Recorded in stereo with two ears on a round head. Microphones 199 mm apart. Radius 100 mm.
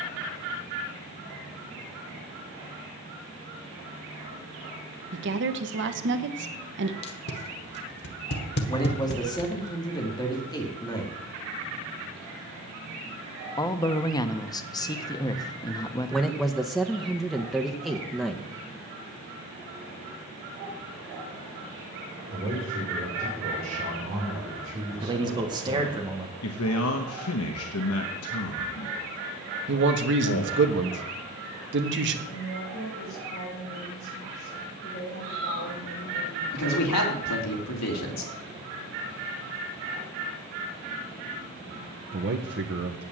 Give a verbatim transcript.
He gathered his last nuggets and... When it was the seven hundred thirty-eighth night. All burrowing animals seek the earth in hot weather. When it was the seven hundred thirty-eighth night. The ladies both stared for a moment. If they aren't finished in that time. He wants reasons, good ones. Didn't you sh- Because we have plenty of provisions. The white figure of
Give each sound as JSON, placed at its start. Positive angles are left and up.
{"t": 5.1, "sound": "a woman speaking", "side_deg": -55, "distance_m": 1.2}
{"t": 7.0, "sound": "tape being pulled", "side_deg": 50, "distance_m": 1.4}
{"t": 8.7, "sound": "a man speaking", "side_deg": 20, "distance_m": 2.5}
{"t": 13.6, "sound": "a man speaking", "side_deg": 20, "distance_m": 1.0}
{"t": 16.1, "sound": "a man speaking", "side_deg": 0, "distance_m": 0.8}
{"t": 22.3, "sound": "a man speaking", "side_deg": -25, "distance_m": 3.5}
{"t": 25.0, "sound": "a man speaking", "side_deg": -20, "distance_m": 1.8}
{"t": 26.4, "sound": "a man speaking", "side_deg": 70, "distance_m": 1.1}
{"t": 29.7, "sound": "a man speaking", "side_deg": -55, "distance_m": 1.5}
{"t": 32.3, "sound": "a woman speaking", "side_deg": 40, "distance_m": 3.0}
{"t": 36.5, "sound": "a man speaking", "side_deg": 85, "distance_m": 2.5}
{"t": 42.1, "sound": "a man speaking", "side_deg": -55, "distance_m": 1.2}